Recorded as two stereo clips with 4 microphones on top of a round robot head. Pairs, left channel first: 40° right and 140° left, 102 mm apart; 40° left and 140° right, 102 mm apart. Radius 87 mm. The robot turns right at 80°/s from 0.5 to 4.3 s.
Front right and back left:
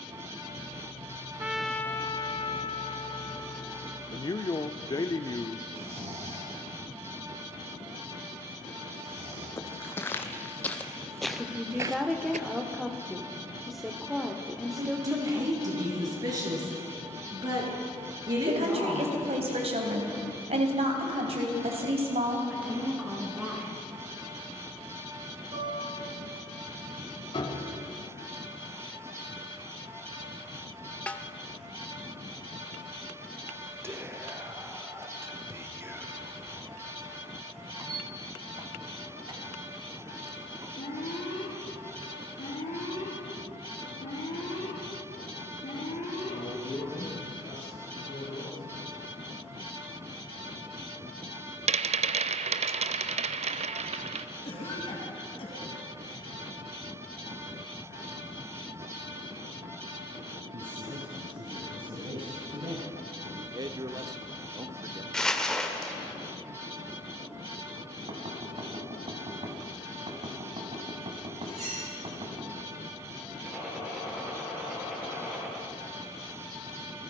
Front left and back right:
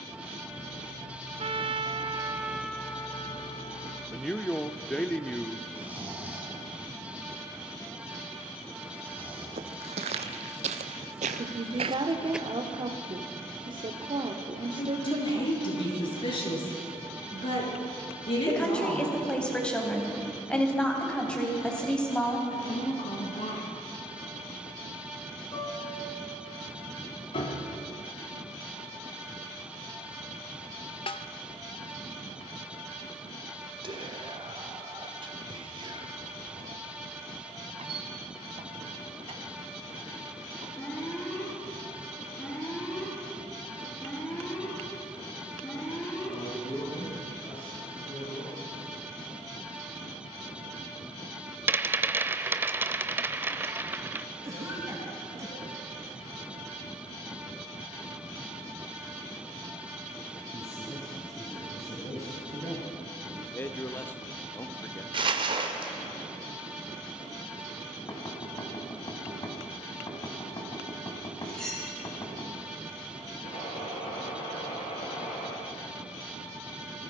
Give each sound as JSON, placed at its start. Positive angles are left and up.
{"t": 1.4, "sound": "a trumpet", "azimuth_deg": -150, "distance_m": 1.1}
{"t": 4.1, "sound": "a man speaking", "azimuth_deg": -50, "distance_m": 0.9}
{"t": 5.8, "sound": "snoring", "azimuth_deg": 150, "distance_m": 4.5}
{"t": 9.6, "sound": "footsteps", "azimuth_deg": -110, "distance_m": 1.5}
{"t": 11.4, "sound": "a woman speaking", "azimuth_deg": -135, "distance_m": 1.4}
{"t": 14.8, "sound": "a woman speaking", "azimuth_deg": 80, "distance_m": 6.5}
{"t": 18.4, "sound": "a woman speaking", "azimuth_deg": 120, "distance_m": 3.5}
{"t": 22.5, "sound": "a woman speaking", "azimuth_deg": 60, "distance_m": 5.5}
{"t": 25.5, "sound": "a guitar", "azimuth_deg": 95, "distance_m": 6.5}
{"t": 27.3, "sound": "a piano", "azimuth_deg": 5, "distance_m": 2.0}
{"t": 31.1, "sound": "a snare drum", "azimuth_deg": 35, "distance_m": 0.8}
{"t": 33.8, "sound": "whispering", "azimuth_deg": -160, "distance_m": 2.5}
{"t": 37.8, "sound": "a squeak", "azimuth_deg": -170, "distance_m": 1.9}
{"t": 40.8, "sound": "an alarm", "azimuth_deg": -30, "distance_m": 8.5}
{"t": 46.2, "sound": "a man speaking", "azimuth_deg": 5, "distance_m": 7.0}
{"t": 51.7, "sound": "a rattle", "azimuth_deg": 150, "distance_m": 0.7}
{"t": 54.4, "sound": "a cough", "azimuth_deg": -75, "distance_m": 4.0}
{"t": 60.5, "sound": "a man speaking", "azimuth_deg": 105, "distance_m": 3.0}
{"t": 63.3, "sound": "a man speaking", "azimuth_deg": 105, "distance_m": 1.0}
{"t": 65.1, "sound": "crumpling", "azimuth_deg": -125, "distance_m": 2.0}
{"t": 68.1, "sound": "knocking", "azimuth_deg": 100, "distance_m": 3.0}
{"t": 71.5, "sound": "cutlery clinking", "azimuth_deg": 125, "distance_m": 9.5}
{"t": 73.4, "sound": "a gunshot", "azimuth_deg": 60, "distance_m": 7.5}